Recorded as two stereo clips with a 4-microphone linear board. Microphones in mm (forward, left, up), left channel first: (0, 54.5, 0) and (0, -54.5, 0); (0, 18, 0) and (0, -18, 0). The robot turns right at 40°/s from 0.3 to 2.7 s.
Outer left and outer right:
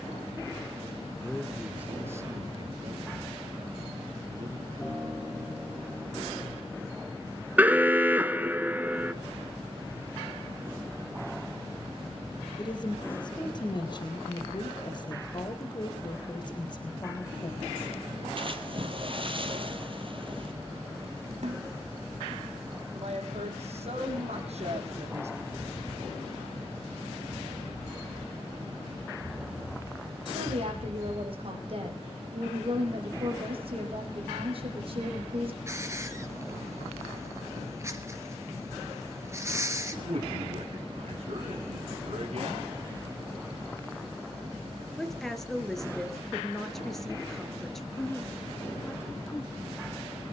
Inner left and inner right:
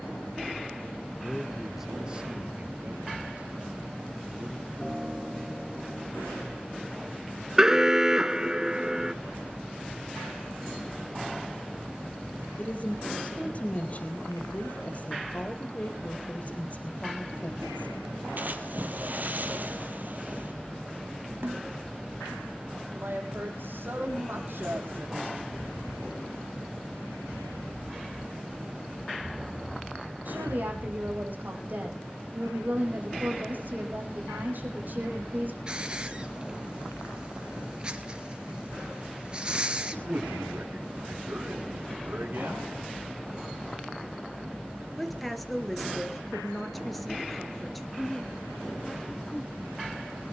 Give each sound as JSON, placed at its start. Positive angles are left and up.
{"t": 1.2, "sound": "a man speaking", "azimuth_deg": 170, "distance_m": 2.5}
{"t": 4.8, "sound": "a guitar", "side_deg": 20, "distance_m": 9.5}
{"t": 7.6, "sound": "an alarm", "side_deg": -15, "distance_m": 1.0}
{"t": 12.6, "sound": "a woman speaking", "side_deg": 40, "distance_m": 3.0}
{"t": 18.4, "sound": "a splash", "side_deg": -50, "distance_m": 3.0}
{"t": 21.4, "sound": "a snare drum", "side_deg": -80, "distance_m": 2.5}
{"t": 22.9, "sound": "a woman speaking", "side_deg": -70, "distance_m": 5.0}
{"t": 25.5, "sound": "an explosion", "side_deg": -5, "distance_m": 6.0}
{"t": 30.2, "sound": "a woman speaking", "side_deg": -55, "distance_m": 6.5}
{"t": 35.7, "sound": "a hiss", "side_deg": -25, "distance_m": 2.5}
{"t": 40.1, "sound": "a man speaking", "side_deg": -60, "distance_m": 6.0}
{"t": 45.0, "sound": "a woman speaking", "side_deg": 5, "distance_m": 2.0}
{"t": 48.0, "sound": "a woman speaking", "side_deg": 20, "distance_m": 1.1}